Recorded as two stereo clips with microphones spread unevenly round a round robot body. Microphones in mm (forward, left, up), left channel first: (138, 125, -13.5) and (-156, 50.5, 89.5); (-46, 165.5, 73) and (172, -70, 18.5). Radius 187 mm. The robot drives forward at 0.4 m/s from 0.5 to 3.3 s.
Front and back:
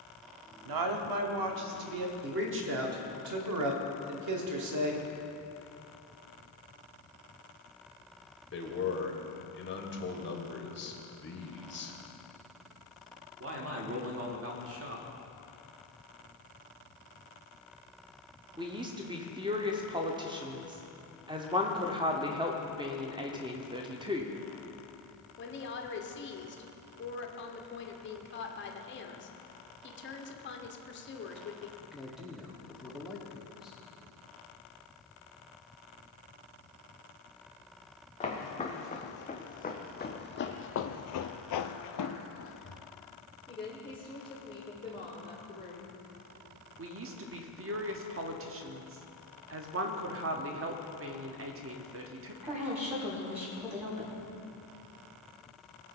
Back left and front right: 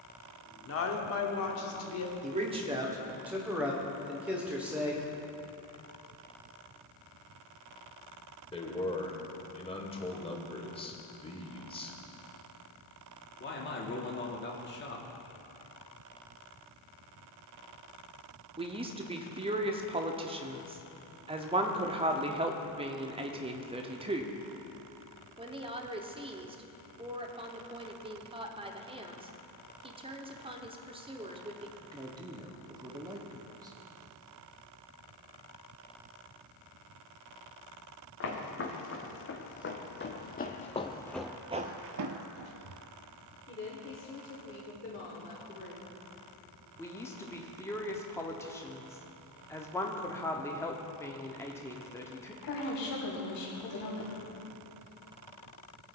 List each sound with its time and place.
0.7 s a woman speaking: 175° right, 1.0 m; by 2.1 s straight behind, 1.5 m
2.2 s a man speaking: 95° right, 1.0 m; by 5.1 s 125° right, 1.1 m
8.5 s a man speaking: 55° left, 1.7 m
13.4 s a man speaking: 165° left, 1.3 m
18.6 s a woman speaking: 70° right, 0.7 m
25.4 s a woman speaking: 15° left, 1.1 m
31.8 s a man speaking: 25° right, 0.9 m
38.2 s footsteps: 90° left, 2.5 m; by 42.8 s 55° right, 0.9 m
43.5 s a woman speaking: 75° left, 1.5 m
46.8 s a woman speaking: 135° right, 0.8 m
52.4 s a woman speaking: 120° left, 3.5 m